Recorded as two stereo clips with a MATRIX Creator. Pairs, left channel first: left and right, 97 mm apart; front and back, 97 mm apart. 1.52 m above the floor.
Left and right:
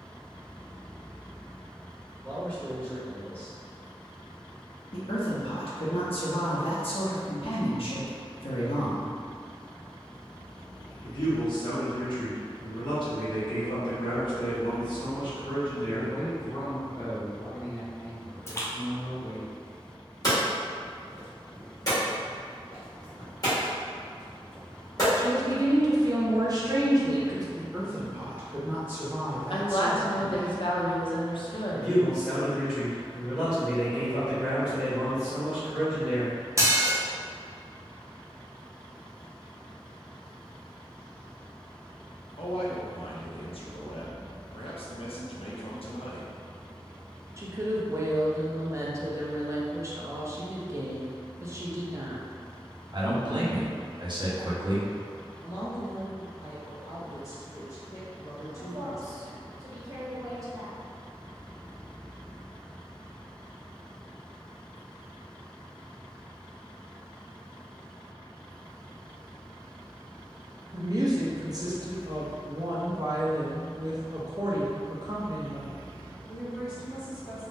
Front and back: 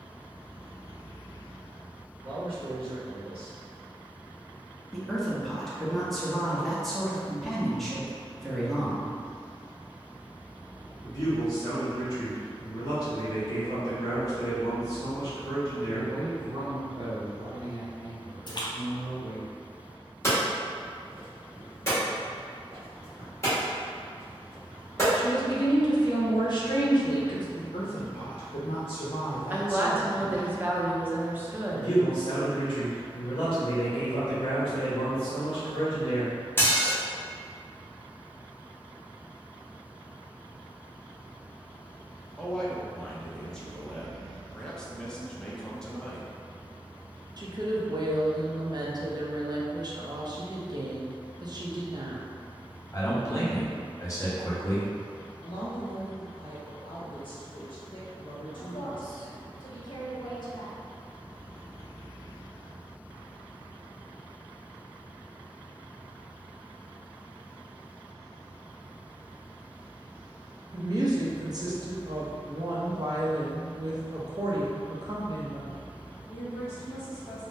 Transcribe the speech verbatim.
Flowers always are endless. The earthen pot could not survive that sort of companionship very long. The bugles sounded retreat, and reluctantly they gave up the ground they had won with so much courage in the airplane. From uh, running at She was beginning to feel more strangely because the earthen pot could not survive. I'm glad to know that his value was understood. The bugles sounded retreat, and reluctantly they gave up the ground they had won with so much courage in the air. Oh, I don't mind the things for the web. Perhaps the message may come tonight. She could have wailed and lamented and relinquished all she had gained, but she did not. I don't blame you, I said quickly. Along the morning pipe outlets to its thick rubber tubes. Of course, to be carried away to that. The music consisted of one violin with accordion accompaniment. We embraced Missus Bessie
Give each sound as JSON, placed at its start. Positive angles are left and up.
{"t": 2.2, "sound": "a man speaking", "azimuth_deg": 165, "distance_m": 0.7}
{"t": 4.9, "sound": "a woman speaking", "azimuth_deg": 85, "distance_m": 0.7}
{"t": 11.0, "sound": "a man speaking", "azimuth_deg": 50, "distance_m": 1.3}
{"t": 15.9, "sound": "a man speaking", "azimuth_deg": 145, "distance_m": 0.6}
{"t": 18.5, "sound": "a splash", "azimuth_deg": 30, "distance_m": 0.5}
{"t": 20.2, "sound": "hammering", "azimuth_deg": 50, "distance_m": 1.5}
{"t": 25.1, "sound": "a woman speaking", "azimuth_deg": -40, "distance_m": 0.6}
{"t": 27.6, "sound": "a woman speaking", "azimuth_deg": -10, "distance_m": 0.6}
{"t": 29.5, "sound": "a woman speaking", "azimuth_deg": 110, "distance_m": 0.6}
{"t": 31.7, "sound": "a man speaking", "azimuth_deg": -5, "distance_m": 0.7}
{"t": 36.6, "sound": "dishes clattering", "azimuth_deg": -55, "distance_m": 0.6}
{"t": 42.4, "sound": "a man speaking", "azimuth_deg": 80, "distance_m": 0.6}
{"t": 47.4, "sound": "a woman speaking", "azimuth_deg": -145, "distance_m": 0.5}
{"t": 52.9, "sound": "a man speaking", "azimuth_deg": -55, "distance_m": 0.8}
{"t": 55.4, "sound": "a woman speaking", "azimuth_deg": 30, "distance_m": 1.1}
{"t": 58.5, "sound": "a woman speaking", "azimuth_deg": -40, "distance_m": 0.7}
{"t": 70.7, "sound": "a woman speaking", "azimuth_deg": -135, "distance_m": 0.6}
{"t": 76.3, "sound": "a woman speaking", "azimuth_deg": 50, "distance_m": 0.9}